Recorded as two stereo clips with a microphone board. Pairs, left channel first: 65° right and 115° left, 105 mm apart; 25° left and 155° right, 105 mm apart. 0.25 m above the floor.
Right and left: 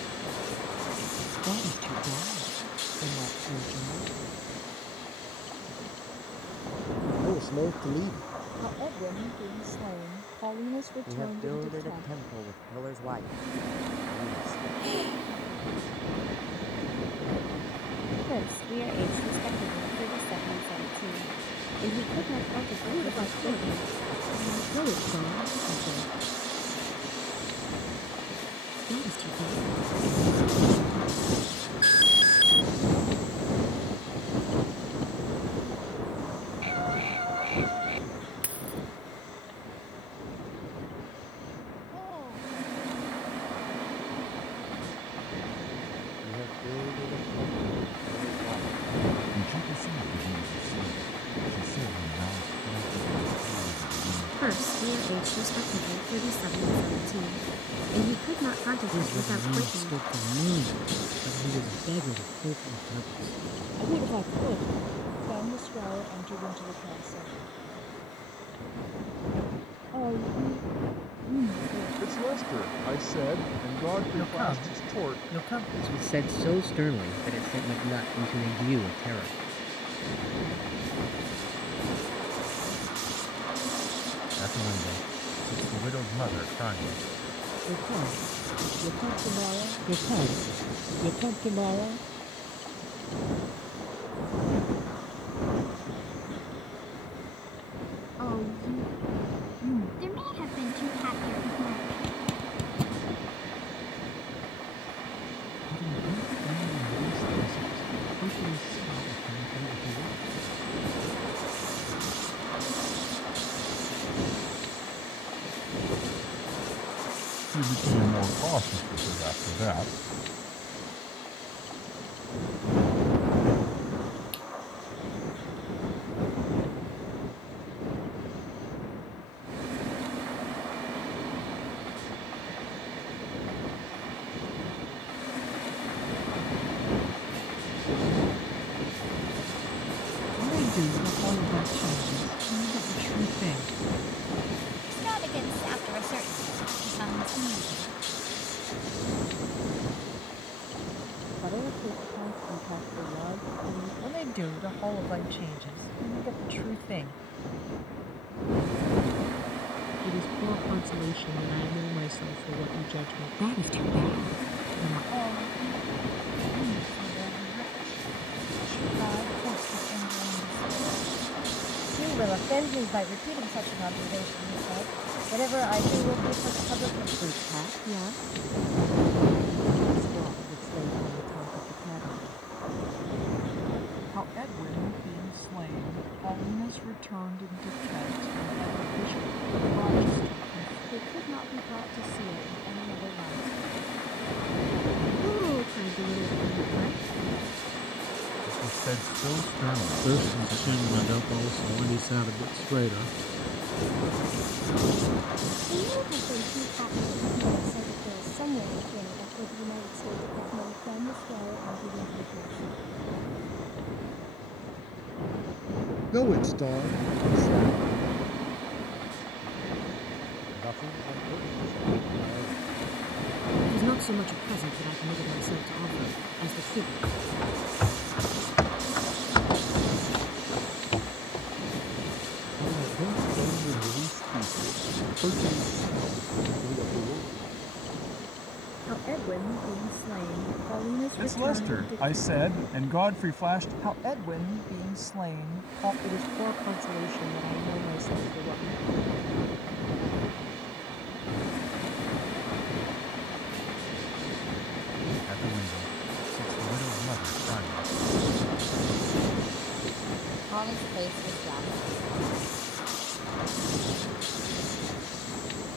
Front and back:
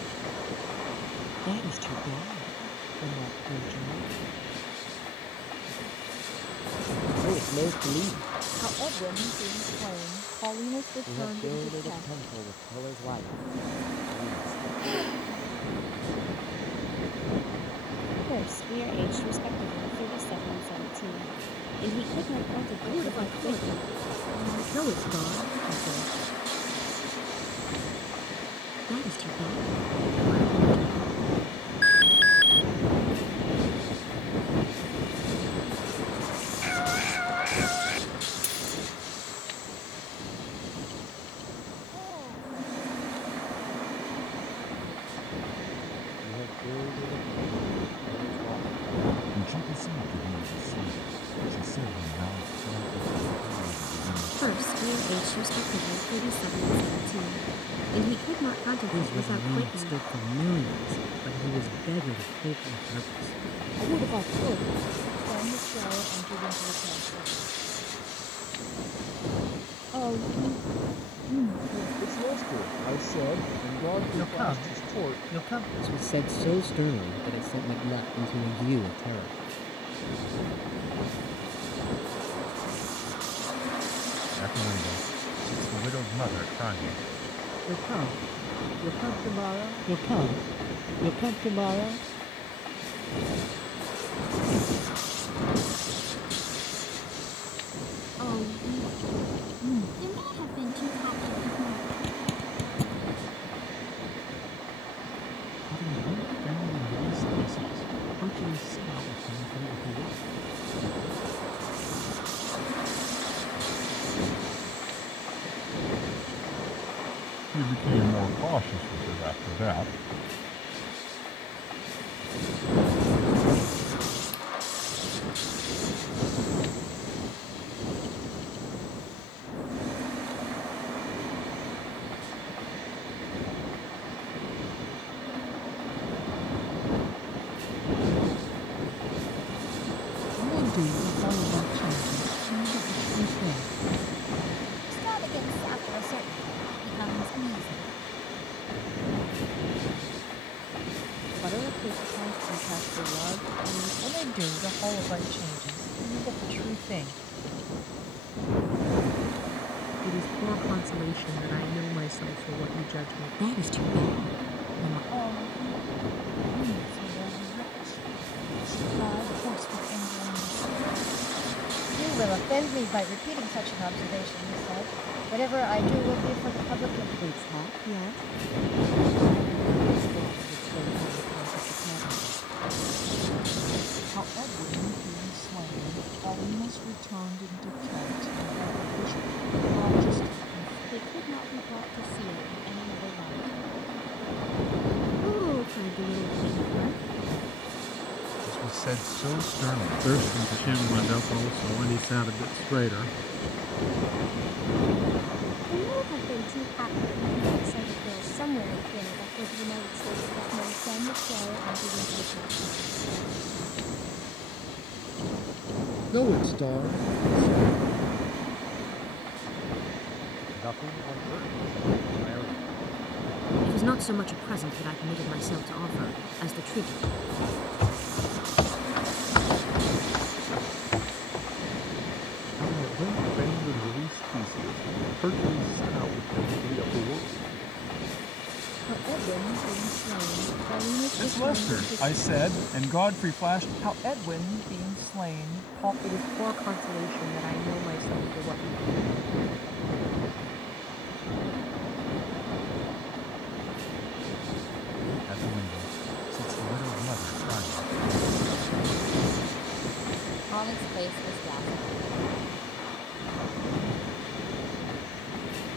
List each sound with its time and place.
1.4 s a woman speaking: 10° left
7.2 s a man speaking: 20° right
8.6 s a woman speaking: 95° left
11.1 s a man speaking: 50° left
14.8 s a gasp: 120° left
18.3 s a woman speaking: 5° left
22.8 s a woman speaking: 20° right
24.7 s a man speaking: 40° right
28.9 s a woman speaking: 60° right
31.8 s an alarm: 95° left
36.6 s a scream: 120° left
38.4 s a dropped coin: 35° left
41.9 s a woman speaking: 145° right
46.2 s a man speaking: 50° left
49.3 s a man speaking: 120° right
54.4 s a woman speaking: 55° left
58.9 s a man speaking: 85° left
63.8 s a woman speaking: 140° left
65.3 s a woman speaking: 30° left
69.9 s a woman speaking: 125° left
72.0 s a man speaking: 30° left
74.2 s a man speaking: 45° right
75.8 s a man speaking: 30° left
84.4 s a man speaking: 105° right
87.7 s a man speaking: 125° left
89.9 s a man speaking: 120° left
98.2 s a woman speaking: 15° right
100.0 s a woman speaking: 170° right
101.9 s a zipper: 30° left
105.7 s a man speaking: 65° right
117.5 s a man speaking: 30° right
124.3 s cutlery clinking: 80° left
140.4 s a woman speaking: 170° right
144.8 s a woman speaking: 20° left
151.4 s a woman speaking: 140° left
154.0 s a woman speaking: 25° right
160.0 s a woman speaking: 85° left
163.4 s a woman speaking: 175° right
165.1 s a woman speaking: 5° left
172.0 s a woman speaking: 90° left
177.2 s a woman speaking: 50° left
184.1 s a woman speaking: straight behind
190.9 s a woman speaking: 50° left
195.2 s a woman speaking: 15° right
198.5 s a man speaking: 90° right
200.0 s a man speaking: 95° left
205.7 s a woman speaking: 85° left
210.8 s a woman speaking: 120° left
216.1 s a man speaking: 15° right
220.4 s a man speaking: 120° left
223.6 s a woman speaking: 110° left
227.0 s running footsteps: 35° left; by 231.5 s 45° right
232.6 s a man speaking: 125° left
238.9 s a woman speaking: 5° left
241.2 s a man speaking: 70° left
243.8 s a woman speaking: 135° left
246.0 s a woman speaking: 125° left
255.3 s a man speaking: 135° right
260.5 s a woman speaking: 65° left